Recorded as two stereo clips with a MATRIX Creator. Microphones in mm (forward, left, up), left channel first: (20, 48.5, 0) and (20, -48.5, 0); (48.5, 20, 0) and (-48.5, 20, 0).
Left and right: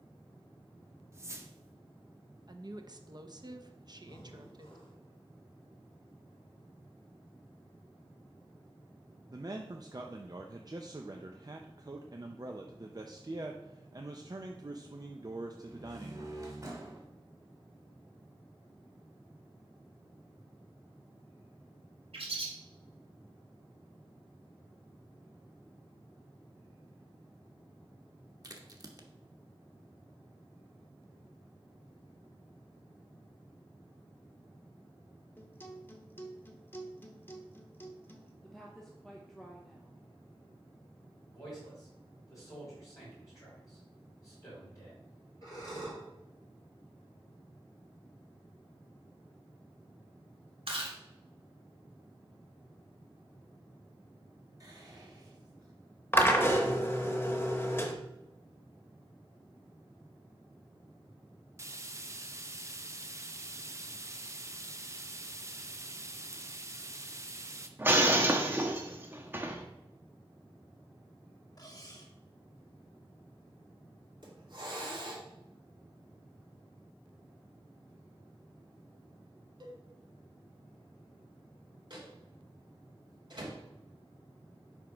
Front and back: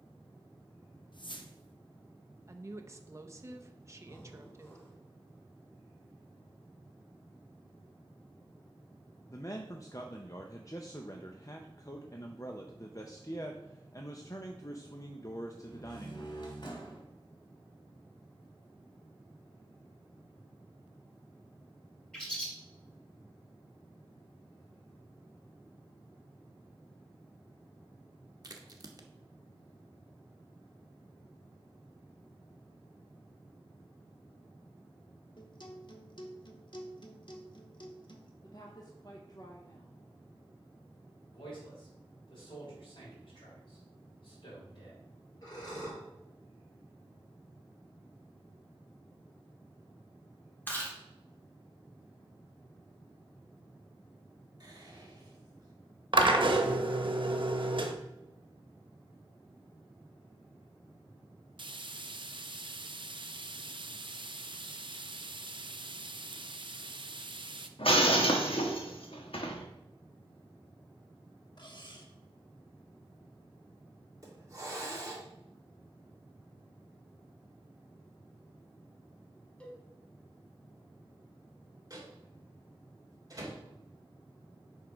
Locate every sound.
1.1 s a whoosh: 30° right, 0.7 m
2.5 s a woman speaking: 125° right, 0.7 m
4.0 s breathing: 65° left, 2 m
9.3 s a man speaking: 50° right, 0.5 m
15.6 s a door slam: 35° right, 2.5 m
22.1 s a bird: 85° right, 3 m
28.4 s a crack: 135° right, 0.8 m
35.4 s a guitar: 25° left, 0.8 m
38.4 s a woman speaking: 5° left, 0.9 m
41.3 s a man speaking: 35° left, 3.5 m
45.4 s breathing: 45° left, 4 m
50.7 s chewing: 70° right, 1.7 m
54.6 s whispering: 140° right, 2.5 m
56.1 s a drill: 155° left, 0.9 m
61.6 s frying: 150° right, 0.5 m
67.8 s breaking glass: 20° right, 0.9 m
71.6 s cutlery clinking: 40° left, 1.0 m
74.2 s a hiss: 125° right, 2 m
79.6 s a cowbell: 75° right, 1.2 m
81.9 s a microwave: 130° right, 2 m